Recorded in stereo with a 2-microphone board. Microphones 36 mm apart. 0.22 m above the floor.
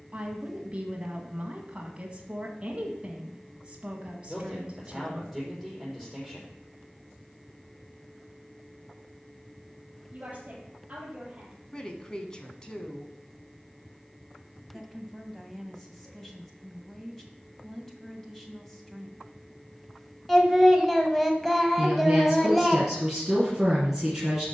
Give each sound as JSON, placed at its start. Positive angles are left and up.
{"t": 0.1, "sound": "a woman speaking", "side_deg": -25, "distance_m": 1.8}
{"t": 4.3, "sound": "a man speaking", "side_deg": -5, "distance_m": 7.0}
{"t": 10.1, "sound": "a woman speaking", "side_deg": -35, "distance_m": 6.0}
{"t": 11.7, "sound": "a woman speaking", "side_deg": 20, "distance_m": 1.5}
{"t": 14.7, "sound": "a woman speaking", "side_deg": 10, "distance_m": 1.6}
{"t": 20.3, "sound": "singing", "side_deg": 5, "distance_m": 1.5}
{"t": 21.8, "sound": "a woman speaking", "side_deg": -5, "distance_m": 3.0}